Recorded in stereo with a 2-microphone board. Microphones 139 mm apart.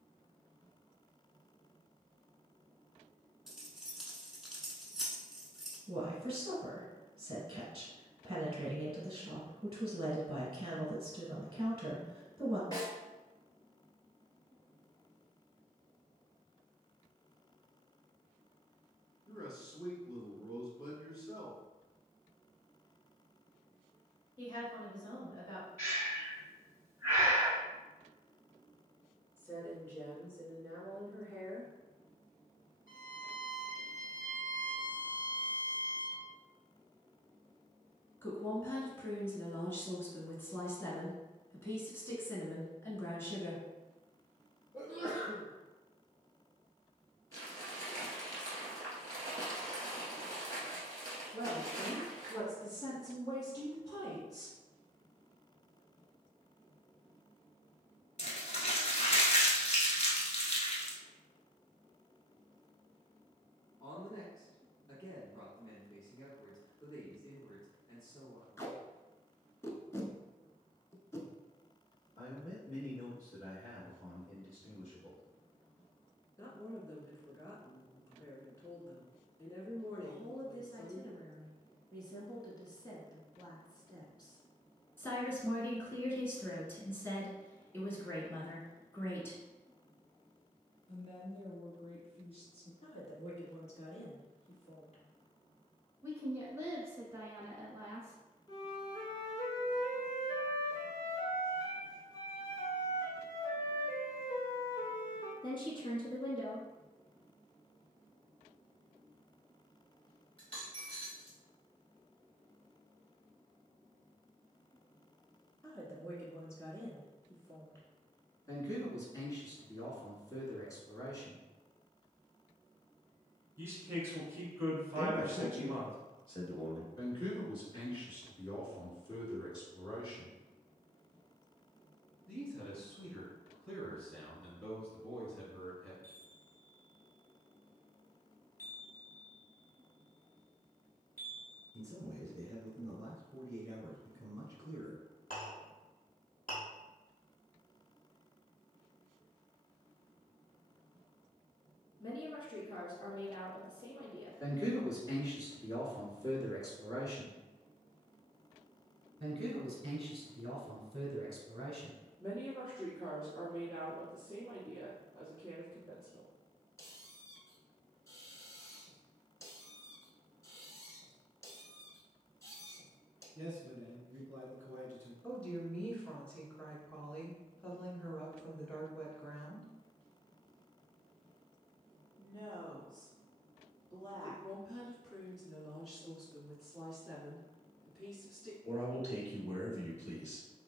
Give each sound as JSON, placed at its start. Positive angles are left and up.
{"t": 3.5, "sound": "keys jangling", "side_deg": 0, "distance_m": 0.8}
{"t": 5.9, "sound": "a woman speaking", "side_deg": -30, "distance_m": 1.2}
{"t": 12.7, "sound": "a snare drum", "side_deg": 25, "distance_m": 1.7}
{"t": 19.3, "sound": "a man speaking", "side_deg": 30, "distance_m": 1.2}
{"t": 24.4, "sound": "a woman speaking", "side_deg": 30, "distance_m": 1.8}
{"t": 25.8, "sound": "breathing", "side_deg": -15, "distance_m": 1.5}
{"t": 29.4, "sound": "a woman speaking", "side_deg": 15, "distance_m": 1.2}
{"t": 32.9, "sound": "a violin", "side_deg": 70, "distance_m": 1.1}
{"t": 38.2, "sound": "a woman speaking", "side_deg": 15, "distance_m": 1.1}
{"t": 44.7, "sound": "a sneeze", "side_deg": 30, "distance_m": 1.7}
{"t": 47.3, "sound": "crumpling", "side_deg": 25, "distance_m": 1.7}
{"t": 51.3, "sound": "a woman speaking", "side_deg": 25, "distance_m": 1.1}
{"t": 58.2, "sound": "crumpling", "side_deg": 50, "distance_m": 0.9}
{"t": 63.8, "sound": "a woman speaking", "side_deg": 25, "distance_m": 1.4}
{"t": 68.6, "sound": "tape being pulled", "side_deg": 20, "distance_m": 0.5}
{"t": 72.2, "sound": "a man speaking", "side_deg": 40, "distance_m": 1.7}
{"t": 76.4, "sound": "a woman speaking", "side_deg": 20, "distance_m": 1.3}
{"t": 80.0, "sound": "a woman speaking", "side_deg": 30, "distance_m": 1.1}
{"t": 85.0, "sound": "a woman speaking", "side_deg": 15, "distance_m": 1.2}
{"t": 90.9, "sound": "a woman speaking", "side_deg": 40, "distance_m": 1.8}
{"t": 92.8, "sound": "a woman speaking", "side_deg": 45, "distance_m": 1.8}
{"t": 96.0, "sound": "a woman speaking", "side_deg": -20, "distance_m": 1.1}
{"t": 98.5, "sound": "a flute", "side_deg": 30, "distance_m": 1.0}
{"t": 105.4, "sound": "a woman speaking", "side_deg": 35, "distance_m": 1.2}
{"t": 110.4, "sound": "a dropped coin", "side_deg": 40, "distance_m": 1.4}
{"t": 115.6, "sound": "a woman speaking", "side_deg": 20, "distance_m": 1.1}
{"t": 118.5, "sound": "a man speaking", "side_deg": 25, "distance_m": 1.3}
{"t": 123.6, "sound": "a man speaking", "side_deg": -20, "distance_m": 1.0}
{"t": 125.0, "sound": "a man speaking", "side_deg": 40, "distance_m": 1.6}
{"t": 127.0, "sound": "a man speaking", "side_deg": 30, "distance_m": 1.7}
{"t": 132.3, "sound": "a man speaking", "side_deg": 10, "distance_m": 1.6}
{"t": 136.0, "sound": "a chime", "side_deg": 85, "distance_m": 2.0}
{"t": 141.7, "sound": "a man speaking", "side_deg": -25, "distance_m": 1.3}
{"t": 145.3, "sound": "a clink", "side_deg": 70, "distance_m": 2.0}
{"t": 152.0, "sound": "a woman speaking", "side_deg": 30, "distance_m": 1.4}
{"t": 154.4, "sound": "a man speaking", "side_deg": 25, "distance_m": 1.7}
{"t": 159.2, "sound": "a man speaking", "side_deg": -30, "distance_m": 1.3}
{"t": 162.2, "sound": "a woman speaking", "side_deg": 30, "distance_m": 1.6}
{"t": 166.8, "sound": "a squeak", "side_deg": 20, "distance_m": 0.8}
{"t": 173.3, "sound": "a man speaking", "side_deg": -15, "distance_m": 1.2}
{"t": 175.2, "sound": "a woman speaking", "side_deg": 10, "distance_m": 1.2}
{"t": 182.2, "sound": "a woman speaking", "side_deg": 35, "distance_m": 1.5}
{"t": 184.2, "sound": "a woman speaking", "side_deg": 0, "distance_m": 1.7}
{"t": 188.7, "sound": "a man speaking", "side_deg": 55, "distance_m": 1.9}